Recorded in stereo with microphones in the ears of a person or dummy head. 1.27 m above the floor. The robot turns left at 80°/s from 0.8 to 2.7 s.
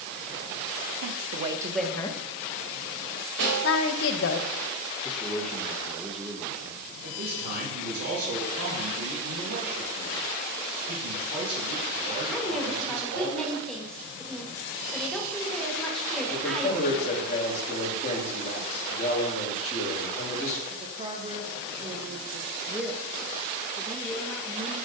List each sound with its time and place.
1.0 s a woman speaking: 65° right (ahead or behind), 0.7 m; by 4.4 s 65° left (ahead or behind), 0.7 m
3.4 s a snare drum: 85° right, 4 m
5.0 s a man speaking: centre (ahead or behind), 0.7 m
7.0 s a man speaking: 75° right (ahead or behind), 2.5 m
12.3 s a woman speaking: centre (ahead or behind), 1.3 m
16.3 s a man speaking: 45° left (ahead or behind), 2.5 m
20.7 s a woman speaking: 25° right (ahead or behind), 1.1 m
22.7 s a woman speaking: centre (ahead or behind), 0.6 m